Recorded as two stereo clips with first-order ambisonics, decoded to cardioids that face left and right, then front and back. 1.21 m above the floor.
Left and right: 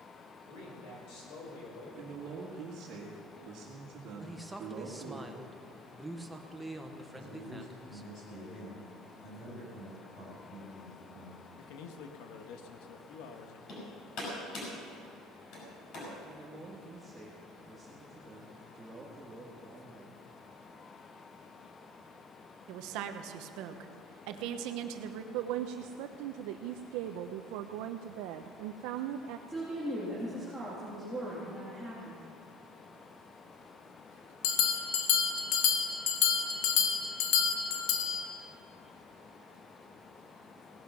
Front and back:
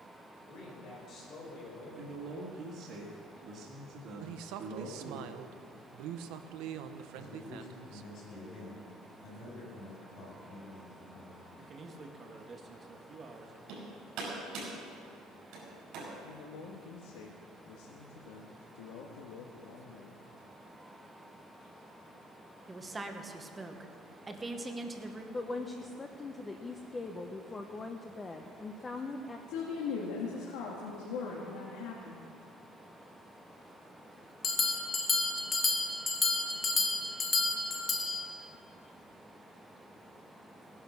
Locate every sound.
0.5 s a man speaking: 50° left, 6 m; by 2.4 s 60° left, 6.5 m
1.9 s a man speaking: 135° right, 2.0 m
4.2 s a man speaking: 175° right, 1.1 m
7.2 s a man speaking: 35° left, 7.5 m
11.6 s a man speaking: 110° left, 1.4 m
13.7 s hammering: 140° left, 6.5 m
16.2 s a man speaking: 15° right, 1.4 m
22.7 s a woman speaking: 100° right, 1.1 m
25.3 s a woman speaking: 75° right, 0.7 m
29.5 s a woman speaking: straight ahead, 2.5 m
34.4 s a bell: 70° left, 1.4 m